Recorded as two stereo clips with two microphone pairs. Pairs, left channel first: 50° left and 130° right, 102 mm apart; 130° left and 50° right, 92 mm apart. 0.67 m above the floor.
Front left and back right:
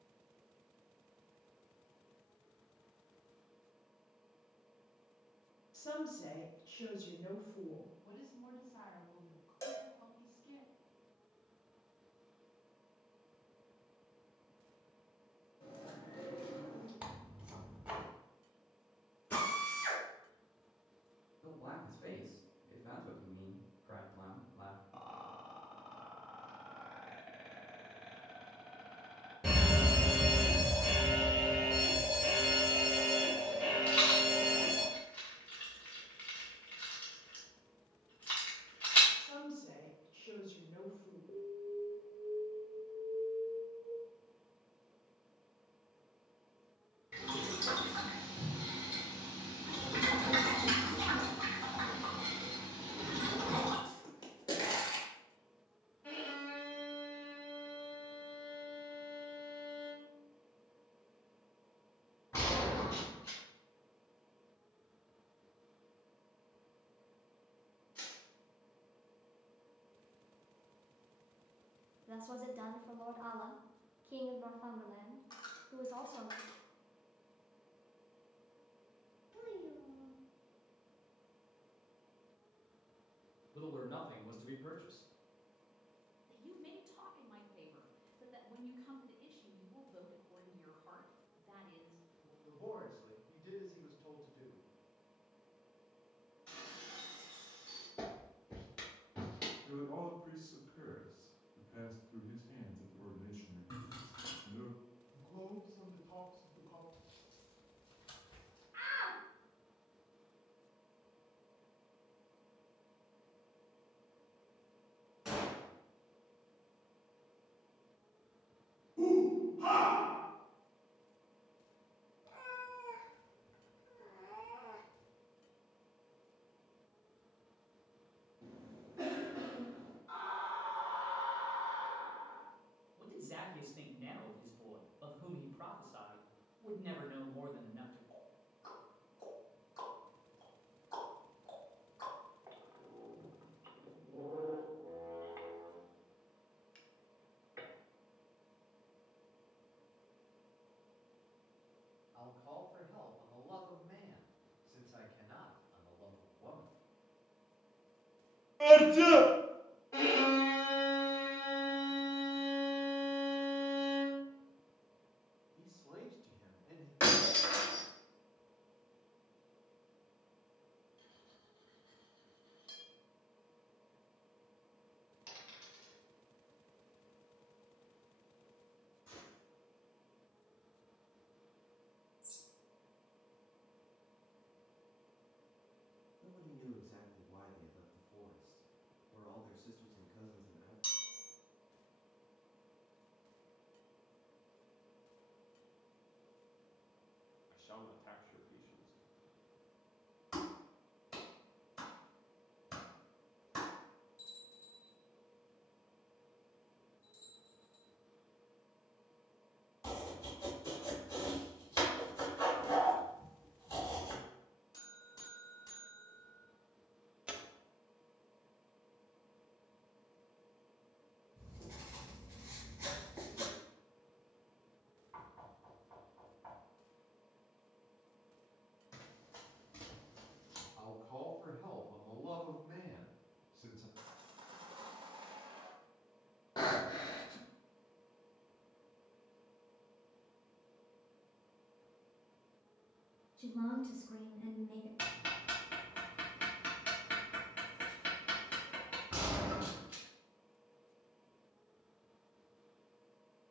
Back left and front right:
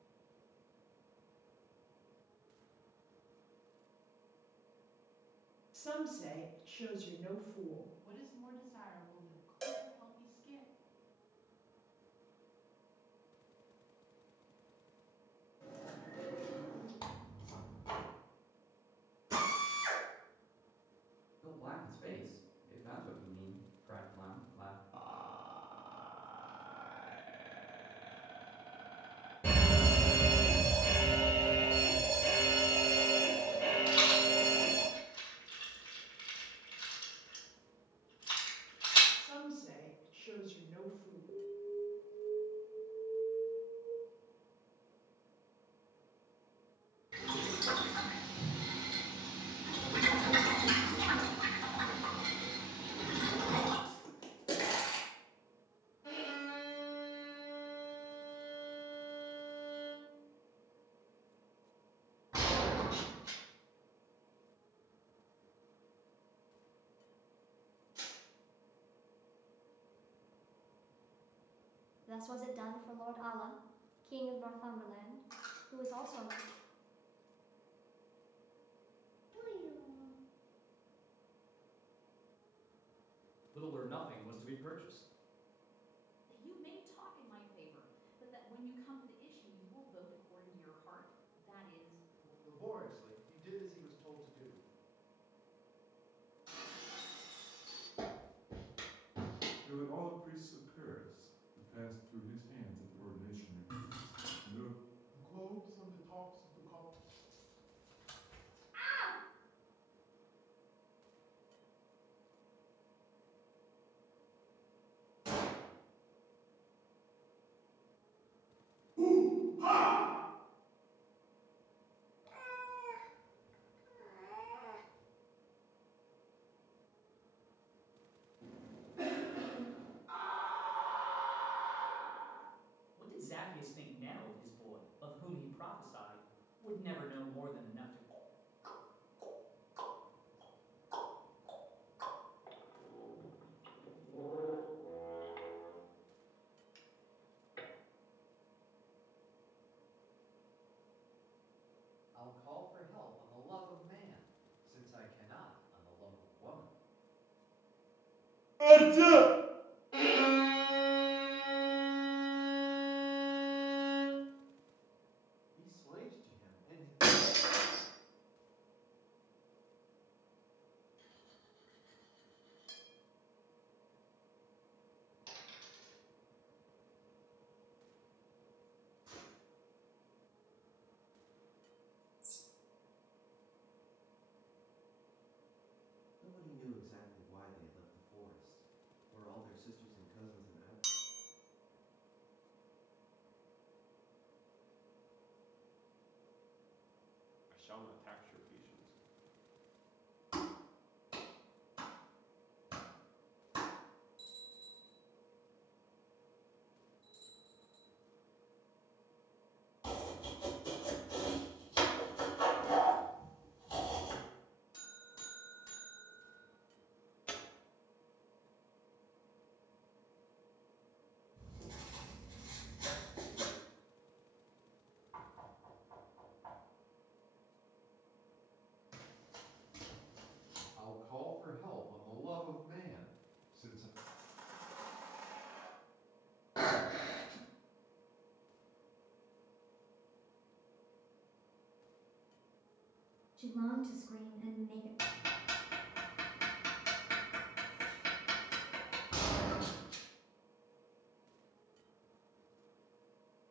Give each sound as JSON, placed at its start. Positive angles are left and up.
{"t": 5.7, "sound": "a woman speaking", "azimuth_deg": 35, "distance_m": 1.2}
{"t": 8.0, "sound": "a woman speaking", "azimuth_deg": 70, "distance_m": 1.6}
{"t": 9.6, "sound": "a cowbell", "azimuth_deg": 50, "distance_m": 0.7}
{"t": 15.6, "sound": "chewing", "azimuth_deg": 80, "distance_m": 1.2}
{"t": 17.0, "sound": "tearing paper", "azimuth_deg": 150, "distance_m": 0.9}
{"t": 19.3, "sound": "a drill", "azimuth_deg": -20, "distance_m": 2.0}
{"t": 21.4, "sound": "a man speaking", "azimuth_deg": 95, "distance_m": 1.8}
{"t": 24.9, "sound": "a rattle", "azimuth_deg": -45, "distance_m": 1.0}
{"t": 29.4, "sound": "a fire alarm", "azimuth_deg": 130, "distance_m": 1.5}
{"t": 33.9, "sound": "a rattle", "azimuth_deg": 120, "distance_m": 1.3}
{"t": 39.2, "sound": "a woman speaking", "azimuth_deg": 20, "distance_m": 1.3}
{"t": 41.3, "sound": "an alarm", "azimuth_deg": -15, "distance_m": 0.6}
{"t": 47.1, "sound": "boiling", "azimuth_deg": -60, "distance_m": 2.0}
{"t": 53.9, "sound": "a pop", "azimuth_deg": 95, "distance_m": 1.0}
{"t": 56.0, "sound": "a violin", "azimuth_deg": 115, "distance_m": 1.1}
{"t": 62.3, "sound": "a gunshot", "azimuth_deg": -10, "distance_m": 1.6}
{"t": 68.0, "sound": "crushing", "azimuth_deg": -25, "distance_m": 2.0}
{"t": 72.1, "sound": "a woman speaking", "azimuth_deg": -110, "distance_m": 0.6}
{"t": 75.3, "sound": "a dropped coin", "azimuth_deg": 90, "distance_m": 0.7}
{"t": 79.3, "sound": "a child speaking", "azimuth_deg": -50, "distance_m": 2.0}
{"t": 83.5, "sound": "a man speaking", "azimuth_deg": 70, "distance_m": 1.3}
{"t": 86.3, "sound": "a woman speaking", "azimuth_deg": 155, "distance_m": 0.9}
{"t": 92.4, "sound": "a man speaking", "azimuth_deg": 30, "distance_m": 1.5}
{"t": 96.5, "sound": "dishes clattering", "azimuth_deg": -25, "distance_m": 1.9}
{"t": 98.0, "sound": "a clap", "azimuth_deg": -30, "distance_m": 2.0}
{"t": 99.6, "sound": "a man speaking", "azimuth_deg": -35, "distance_m": 1.9}
{"t": 103.7, "sound": "a rattle", "azimuth_deg": 100, "distance_m": 1.5}
{"t": 105.1, "sound": "a man speaking", "azimuth_deg": 5, "distance_m": 1.5}
{"t": 106.9, "sound": "sawing", "azimuth_deg": 75, "distance_m": 1.0}
{"t": 108.7, "sound": "a shout", "azimuth_deg": -95, "distance_m": 1.1}
{"t": 115.2, "sound": "a gunshot", "azimuth_deg": -45, "distance_m": 1.7}
{"t": 119.0, "sound": "a shout", "azimuth_deg": -30, "distance_m": 1.5}
{"t": 122.2, "sound": "a cat meowing", "azimuth_deg": 60, "distance_m": 0.8}
{"t": 128.4, "sound": "a cough", "azimuth_deg": -80, "distance_m": 1.4}
{"t": 130.1, "sound": "a scream", "azimuth_deg": -5, "distance_m": 1.9}
{"t": 133.0, "sound": "a man speaking", "azimuth_deg": 170, "distance_m": 1.0}
{"t": 138.1, "sound": "ticking", "azimuth_deg": 0, "distance_m": 1.8}
{"t": 142.5, "sound": "a squeak", "azimuth_deg": 170, "distance_m": 0.6}
{"t": 146.8, "sound": "a finger snap", "azimuth_deg": 125, "distance_m": 0.8}
{"t": 152.1, "sound": "a man speaking", "azimuth_deg": -55, "distance_m": 1.7}
{"t": 158.6, "sound": "a scream", "azimuth_deg": -45, "distance_m": 0.6}
{"t": 159.9, "sound": "a violin", "azimuth_deg": 105, "distance_m": 1.0}
{"t": 165.6, "sound": "a man speaking", "azimuth_deg": 140, "distance_m": 1.3}
{"t": 167.0, "sound": "breaking glass", "azimuth_deg": -20, "distance_m": 1.7}
{"t": 171.0, "sound": "cutlery clinking", "azimuth_deg": 90, "distance_m": 1.6}
{"t": 175.3, "sound": "a dropped coin", "azimuth_deg": -55, "distance_m": 2.0}
{"t": 179.1, "sound": "a gunshot", "azimuth_deg": -25, "distance_m": 2.0}
{"t": 182.2, "sound": "a bird", "azimuth_deg": -60, "distance_m": 0.9}
{"t": 186.2, "sound": "a man speaking", "azimuth_deg": 105, "distance_m": 1.7}
{"t": 190.8, "sound": "a chime", "azimuth_deg": 40, "distance_m": 0.9}
{"t": 197.5, "sound": "a man speaking", "azimuth_deg": 25, "distance_m": 0.8}
{"t": 200.3, "sound": "a clap", "azimuth_deg": -35, "distance_m": 2.0}
{"t": 204.2, "sound": "a bell", "azimuth_deg": -60, "distance_m": 2.0}
{"t": 209.8, "sound": "chopping", "azimuth_deg": 110, "distance_m": 1.3}
{"t": 214.7, "sound": "a buzzer", "azimuth_deg": 100, "distance_m": 1.1}
{"t": 217.3, "sound": "tearing paper", "azimuth_deg": 170, "distance_m": 0.6}
{"t": 221.4, "sound": "writing", "azimuth_deg": -65, "distance_m": 1.5}
{"t": 225.1, "sound": "knocking", "azimuth_deg": -60, "distance_m": 1.8}
{"t": 228.9, "sound": "running footsteps", "azimuth_deg": -10, "distance_m": 1.8}
{"t": 230.8, "sound": "a man speaking", "azimuth_deg": -55, "distance_m": 2.0}
{"t": 234.0, "sound": "sawing", "azimuth_deg": -110, "distance_m": 0.5}
{"t": 236.6, "sound": "breathing", "azimuth_deg": 95, "distance_m": 0.8}
{"t": 243.4, "sound": "a woman speaking", "azimuth_deg": 5, "distance_m": 1.0}
{"t": 245.0, "sound": "ticking", "azimuth_deg": 110, "distance_m": 1.3}
{"t": 249.1, "sound": "a gunshot", "azimuth_deg": 155, "distance_m": 1.2}